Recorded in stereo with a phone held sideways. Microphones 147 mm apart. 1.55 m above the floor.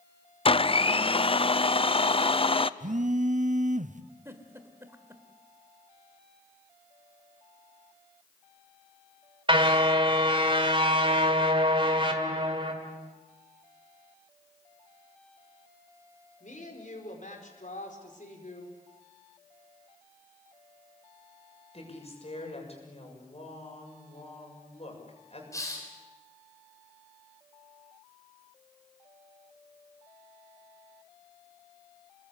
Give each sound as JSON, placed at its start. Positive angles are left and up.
{"t": 0.5, "sound": "a blender", "side_deg": 40, "distance_m": 0.5}
{"t": 2.8, "sound": "a phone buzzing", "side_deg": -60, "distance_m": 0.8}
{"t": 4.2, "sound": "a giggle", "side_deg": -15, "distance_m": 1.9}
{"t": 9.5, "sound": "a car horn", "side_deg": -35, "distance_m": 2.5}
{"t": 16.4, "sound": "a woman speaking", "side_deg": 65, "distance_m": 5.0}
{"t": 21.7, "sound": "a woman speaking", "side_deg": 45, "distance_m": 7.0}
{"t": 25.5, "sound": "a hiss", "side_deg": 20, "distance_m": 5.0}